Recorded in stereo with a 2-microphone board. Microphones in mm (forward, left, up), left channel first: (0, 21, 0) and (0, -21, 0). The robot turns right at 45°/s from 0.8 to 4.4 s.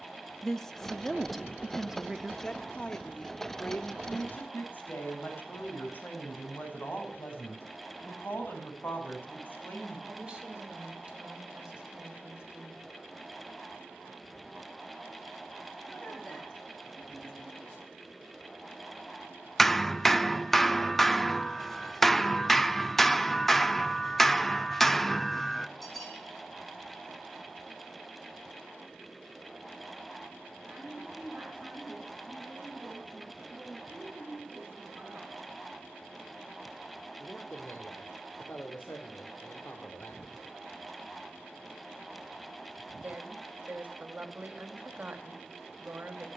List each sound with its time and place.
0.4 s a woman speaking: 10° left (ahead or behind), 0.6 m; by 2.3 s 20° right (ahead or behind), 0.6 m
2.4 s a woman speaking: 25° left, 1.2 m; by 4.0 s 90° left, 1.2 m
4.1 s a woman speaking: 30° left (ahead or behind), 4 m; by 10.0 s 45° left (ahead or behind), 4 m
10.1 s a woman speaking: 25° right (ahead or behind), 3 m
15.9 s a woman speaking: 30° left (ahead or behind), 6 m
19.6 s hammering: 5° left (ahead or behind), 0.5 m
25.8 s a bell: 5° left (ahead or behind), 6.5 m
30.7 s a woman speaking: 20° right (ahead or behind), 5 m
37.2 s a man speaking: 55° left (ahead or behind), 1.8 m
43.0 s a woman speaking: 40° right (ahead or behind), 2 m